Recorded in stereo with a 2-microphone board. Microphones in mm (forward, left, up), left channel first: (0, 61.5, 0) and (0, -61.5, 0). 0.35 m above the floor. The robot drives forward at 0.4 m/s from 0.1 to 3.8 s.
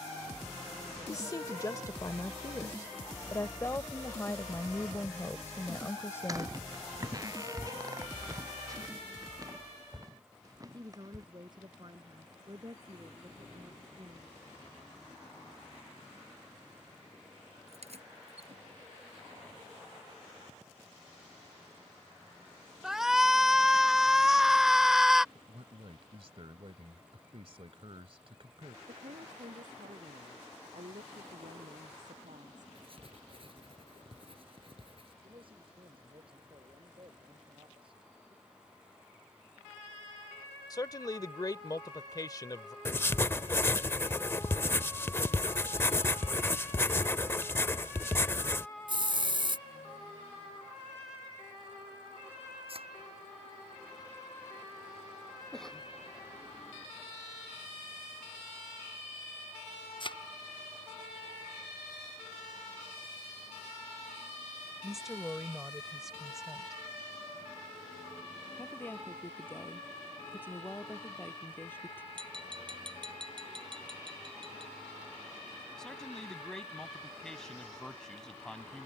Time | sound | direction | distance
1.1 | a woman speaking | 30° left (ahead or behind) | ?
6.3 | footsteps | 30° right (ahead or behind) | ?
10.7 | a woman speaking | 35° right (ahead or behind) | ?
17.7 | keys jangling | 60° right (ahead or behind) | ?
22.8 | a shout | 5° right (ahead or behind) | ?
25.4 | a man speaking | 50° right (ahead or behind) | ?
28.9 | a woman speaking | 90° right | ?
32.8 | writing | 45° right (ahead or behind) | ?
35.2 | a man speaking | 45° right (ahead or behind) | ?
40.7 | a man speaking | 30° left (ahead or behind) | ?
42.9 | writing | 20° left (ahead or behind) | ?
48.9 | a hiss | 45° right (ahead or behind) | ?
52.7 | a thud | 50° right (ahead or behind) | ?
55.5 | a cough | 5° left (ahead or behind) | ?
60.0 | a thud | 40° left (ahead or behind) | ?
64.8 | a woman speaking | 5° right (ahead or behind) | ?
68.6 | a woman speaking | 15° left (ahead or behind) | ?
72.2 | tapping | 40° right (ahead or behind) | ?
75.8 | a man speaking | 5° left (ahead or behind) | ?